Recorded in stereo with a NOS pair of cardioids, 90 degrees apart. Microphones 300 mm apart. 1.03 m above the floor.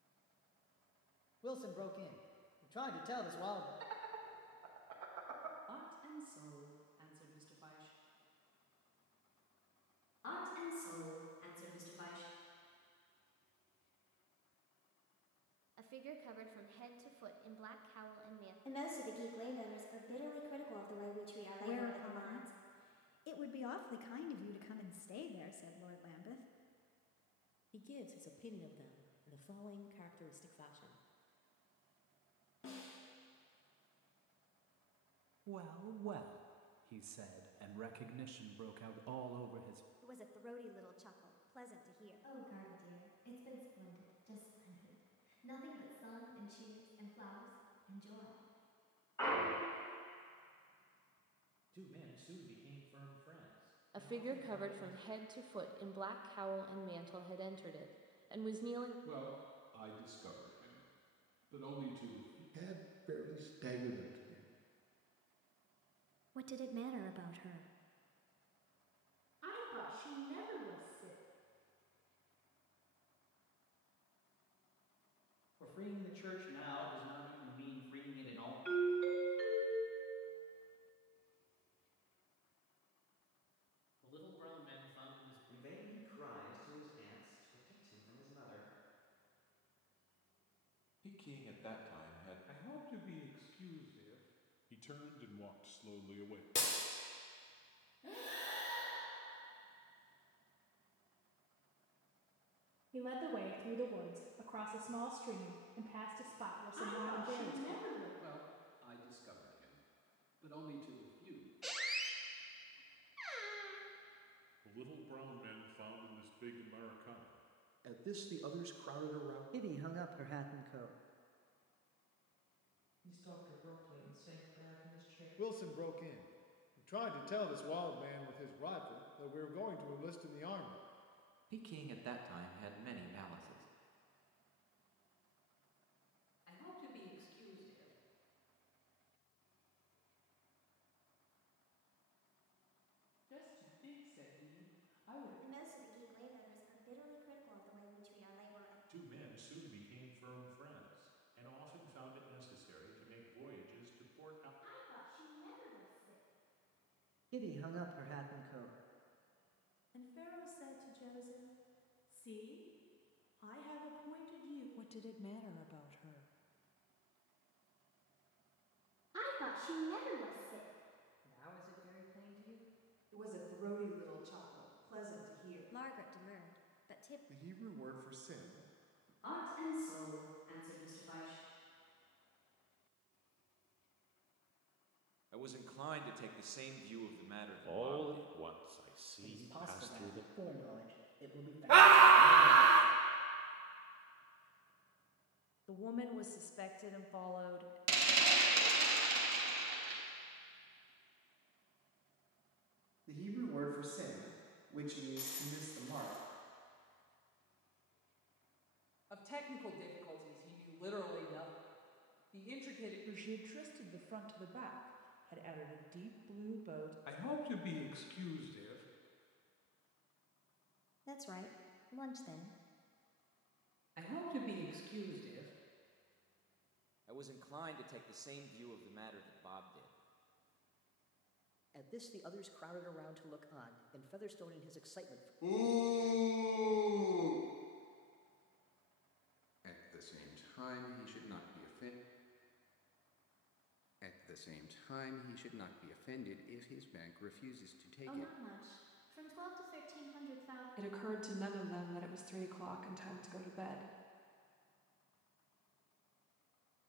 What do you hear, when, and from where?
1.4 s a man speaking: 15° left, 0.7 m
3.8 s laughter: 60° right, 1.0 m
5.7 s a woman speaking: 15° right, 1.4 m
10.2 s a woman speaking: 65° left, 2.5 m
15.8 s a woman speaking: 70° right, 0.6 m
18.6 s a woman speaking: 20° left, 1.5 m
21.6 s a woman speaking: 65° left, 0.7 m
27.7 s a woman speaking: 25° left, 0.7 m
32.6 s a snare drum: 45° left, 1.2 m
35.5 s a man speaking: 70° right, 0.5 m
40.0 s a woman speaking: straight ahead, 0.7 m
42.2 s a woman speaking: 35° left, 2.5 m
49.2 s a clunk: 10° left, 1.5 m
51.7 s a man speaking: 15° right, 0.9 m
53.9 s a woman speaking: 15° right, 0.5 m
59.0 s a man speaking: 60° right, 1.0 m
62.5 s a man speaking: 40° right, 0.9 m
66.3 s a woman speaking: 40° right, 0.5 m
69.4 s a woman speaking: 40° right, 2.5 m
75.6 s a man speaking: 70° left, 1.6 m
78.7 s a doorbell: 5° left, 2 m
84.0 s a man speaking: 55° left, 1.7 m
85.5 s a man speaking: 50° left, 2.5 m
91.0 s a man speaking: 15° left, 1.2 m
92.5 s a man speaking: 30° left, 0.7 m
94.7 s a man speaking: 25° left, 0.6 m
96.5 s breaking glass: 40° left, 1.4 m
98.0 s breathing: 20° left, 1.7 m
102.9 s a woman speaking: 25° right, 0.8 m
106.8 s a woman speaking: 45° left, 2.5 m
108.2 s a man speaking: 10° right, 1.7 m
111.6 s a squeak: straight ahead, 0.6 m
114.6 s a man speaking: 35° right, 0.9 m
117.8 s a man speaking: 50° right, 0.7 m
119.5 s a man speaking: 40° right, 0.5 m
123.0 s a woman speaking: 40° left, 2.5 m
125.4 s a man speaking: 30° left, 0.7 m
131.5 s a man speaking: 60° right, 0.8 m
136.5 s a man speaking: 55° left, 2.5 m
143.3 s a woman speaking: 40° left, 1.3 m
145.4 s a woman speaking: 55° right, 1.2 m
148.9 s a man speaking: 60° right, 1.4 m
154.6 s a woman speaking: 40° left, 2.5 m
157.3 s a man speaking: 50° right, 0.8 m
159.9 s a woman speaking: 40° left, 1.3 m
164.8 s a woman speaking: 20° left, 0.5 m
169.1 s a woman speaking: 20° right, 1.7 m
171.2 s a man speaking: 10° left, 1.3 m
173.1 s a woman speaking: 60° right, 1.4 m
175.7 s a woman speaking: 35° left, 0.5 m
177.3 s a man speaking: 35° right, 0.8 m
179.2 s a woman speaking: 60° left, 2.5 m
185.3 s a man speaking: 65° right, 0.7 m
187.7 s a man speaking: 20° right, 0.6 m
189.2 s a man speaking: 25° right, 1.0 m
191.7 s a scream: 65° right, 0.7 m
195.7 s a woman speaking: 50° left, 0.7 m
197.9 s a rattle: 65° right, 1.3 m
203.1 s a man speaking: 50° right, 1.3 m
205.2 s a dropped coin: 55° left, 2.5 m
209.1 s a woman speaking: 10° left, 1.5 m
213.1 s a woman speaking: 30° right, 0.8 m
217.1 s a man speaking: 70° left, 1.0 m
221.1 s a woman speaking: 10° left, 0.7 m
224.0 s a man speaking: 30° right, 1.5 m
227.1 s a man speaking: 15° right, 0.5 m
231.7 s a man speaking: straight ahead, 0.5 m
235.4 s a shout: 70° left, 0.9 m
239.6 s a man speaking: 60° left, 0.9 m
244.0 s a man speaking: 40° left, 0.5 m
248.1 s a woman speaking: 10° right, 1.5 m
250.8 s a woman speaking: 5° right, 1.1 m